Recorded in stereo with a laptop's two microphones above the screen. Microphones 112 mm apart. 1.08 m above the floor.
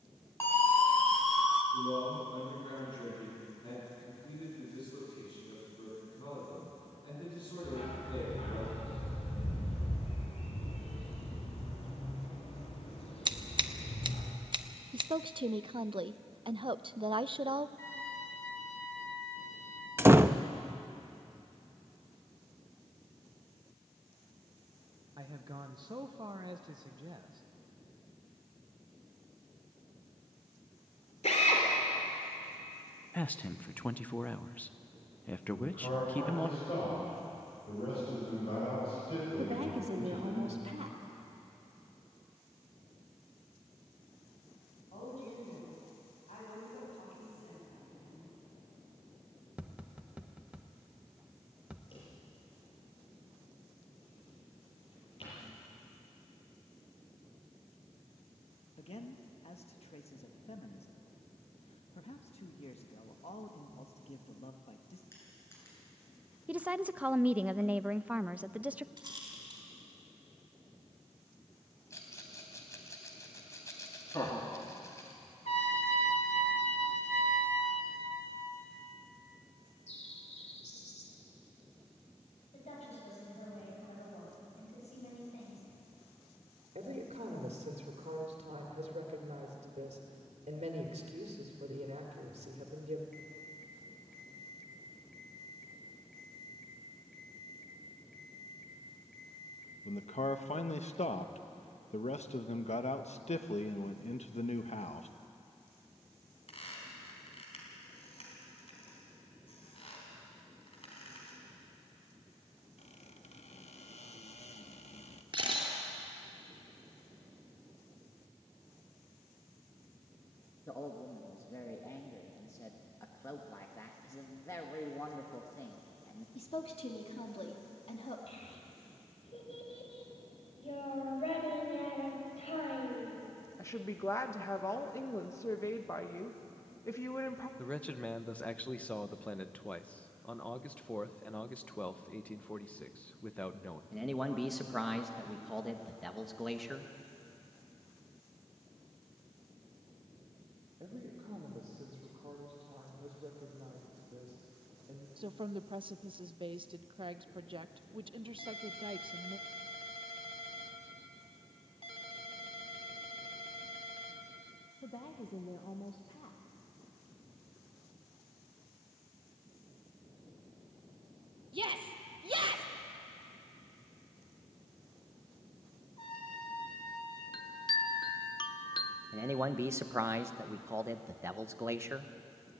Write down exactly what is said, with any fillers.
Throughout her underground journey, Ed completed the dislocation of the broken collarbone and the disoriented leg of Rutland. He spoke to me kindly and hoped that I should all I have gone so far as to suggest. Asked him for twenty-four hours, after which keep him on. The rest is in balance stiffly. The bank is in there almost packed. Oh dear no. I wonder what talking sense I can do. Again, as to traces of feminism. Perhaps two years ago, all impulse to give the love fight dis- He decided to call a meeting of the neighboring farmers at the district. The Duchess was in her way upon a wharf and could see many things. Every economist since Ricard's time has recognized this, and many excuses for the inaccuracy have been given. When the car finally stopped, the rest of them got out stiffly and went into the new house. The old woman was very angry and said, "A cloak like that is a very wonderful thing." And he spoke to me kindly and hoped. You're running out of time. I should be glad to have all England surveyed by you. If you would improve. The wretched man thus actually saw the planet twice, on August fourth and August twelfth, eighteen forty-six, without knowing. Can anyone be surprised that we called it the Devil's Glacier? Every economist since Ricard's time has recognized this. And so from the precipice's base did crags project, which intersected dikes and... The bag is in there almost packed. Yes! Yes! Can anyone be surprised that we called it the Devil's Glacier?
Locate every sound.
0.4 s a siren: 20° left (ahead or behind), 3 m; by 1.6 s 10° right (ahead or behind), 2.5 m
1.7 s a man speaking: 45° left (ahead or behind), 9.5 m
7.6 s a dog barking: 60° left (ahead or behind), 3.5 m
13.2 s scissors: 40° right (ahead or behind), 0.6 m
14.9 s a woman speaking: 45° right (ahead or behind), 0.5 m
17.8 s a trumpet: 20° left (ahead or behind), 4.5 m
20.0 s a door slam: 20° right (ahead or behind), 0.7 m
25.2 s a man speaking: 40° right (ahead or behind), 0.7 m
31.2 s a drill: 75° left (ahead or behind), 3.5 m
33.1 s a man speaking: 15° left (ahead or behind), 0.5 m
35.5 s a man speaking: 55° left (ahead or behind), 6 m
39.4 s a woman speaking: 65° right (ahead or behind), 2 m
44.9 s a woman speaking: 80° left, 8.5 m
49.6 s tapping: 10° right (ahead or behind), 1.3 m
51.9 s a drawer: 50° left (ahead or behind), 6 m
58.8 s a man speaking: 65° left (ahead or behind), 1.2 m
65.1 s crushing: 25° left (ahead or behind), 9 m
66.5 s a woman speaking: 10° right (ahead or behind), 0.6 m
69.0 s a rattle: 40° right (ahead or behind), 3.5 m
71.9 s a rattle: 25° left (ahead or behind), 3.5 m
74.1 s laughter: 30° left (ahead or behind), 2 m
75.5 s a trumpet: 75° left (ahead or behind), 3 m
79.9 s a bird: 75° left (ahead or behind), 1.9 m
82.5 s a woman speaking: 75° left (ahead or behind), 7.5 m
86.8 s a woman speaking: 85° right, 2 m
93.1 s an alarm clock: 5° left (ahead or behind), 1.9 m
99.8 s a man speaking: 75° left (ahead or behind), 1.0 m
106.5 s a squeak: 60° left (ahead or behind), 4.5 m
112.8 s a squeak: 70° left (ahead or behind), 0.9 m
115.3 s a camera shutter: 45° right (ahead or behind), 3 m
120.7 s a man speaking: 25° left (ahead or behind), 1.0 m
126.3 s a woman speaking: 60° left (ahead or behind), 2.5 m
128.3 s a child speaking: 65° left (ahead or behind), 4.5 m
133.6 s a woman speaking: 25° left (ahead or behind), 1.0 m
137.6 s a man speaking: 10° left (ahead or behind), 0.5 m
143.9 s a man speaking: centre (ahead or behind), 0.7 m
150.8 s a woman speaking: 45° right (ahead or behind), 1.9 m
155.2 s a woman speaking: 50° right (ahead or behind), 0.7 m
158.4 s a ringtone: 50° left (ahead or behind), 1.8 m
164.8 s a woman speaking: 45° left (ahead or behind), 1.0 m
171.5 s a shout: 45° right (ahead or behind), 1.0 m
176.0 s a trumpet: 50° left (ahead or behind), 5 m
177.3 s a chime: 45° left (ahead or behind), 0.5 m
179.1 s a man speaking: 25° right (ahead or behind), 0.7 m